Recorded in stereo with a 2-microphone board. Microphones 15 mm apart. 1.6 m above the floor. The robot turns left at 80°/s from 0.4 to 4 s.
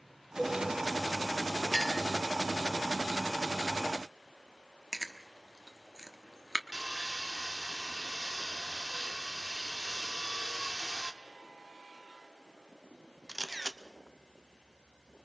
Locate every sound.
0.4 s a cowbell: 10° left (ahead or behind), 7 m; by 0.6 s 25° left (ahead or behind), 7 m
1.7 s a clink: 25° left (ahead or behind), 3.5 m; by 2.0 s 50° left (ahead or behind), 3.5 m
4.9 s chewing: 20° right (ahead or behind), 1.2 m
6.7 s sawing: 20° right (ahead or behind), 1.3 m
13.3 s a camera shutter: 5° right (ahead or behind), 1.0 m